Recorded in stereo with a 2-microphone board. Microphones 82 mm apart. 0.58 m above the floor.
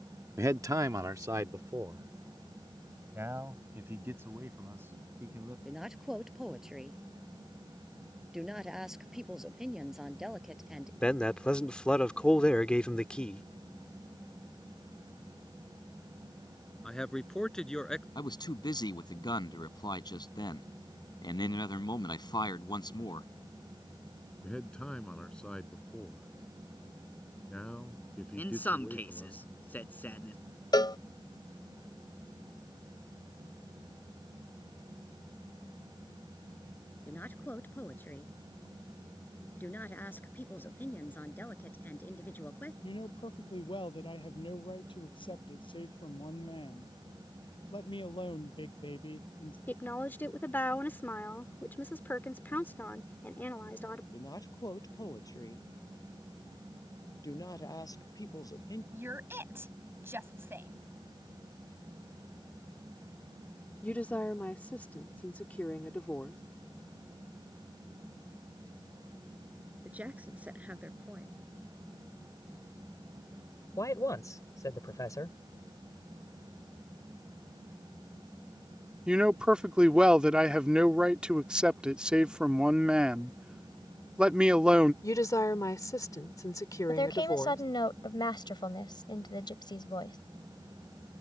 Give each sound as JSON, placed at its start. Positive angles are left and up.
{"t": 0.4, "sound": "a man speaking", "side_deg": -35}
{"t": 5.7, "sound": "a woman speaking", "side_deg": -5}
{"t": 11.0, "sound": "a man speaking", "side_deg": 15}
{"t": 16.8, "sound": "a man speaking", "side_deg": 10}
{"t": 18.1, "sound": "a man speaking", "side_deg": 60}
{"t": 24.4, "sound": "a man speaking", "side_deg": 10}
{"t": 28.4, "sound": "a man speaking", "side_deg": 20}
{"t": 30.7, "sound": "a cowbell", "side_deg": 60}
{"t": 37.1, "sound": "a woman speaking", "side_deg": 25}
{"t": 42.8, "sound": "a man speaking", "side_deg": 85}
{"t": 49.7, "sound": "a woman speaking", "side_deg": 25}
{"t": 54.1, "sound": "a woman speaking", "side_deg": 50}
{"t": 58.9, "sound": "a woman speaking", "side_deg": -30}
{"t": 63.8, "sound": "a woman speaking", "side_deg": 20}
{"t": 69.8, "sound": "a woman speaking", "side_deg": -15}
{"t": 73.8, "sound": "a man speaking", "side_deg": 45}
{"t": 79.1, "sound": "a man speaking", "side_deg": -10}
{"t": 85.0, "sound": "a woman speaking", "side_deg": 45}
{"t": 86.9, "sound": "a woman speaking", "side_deg": 65}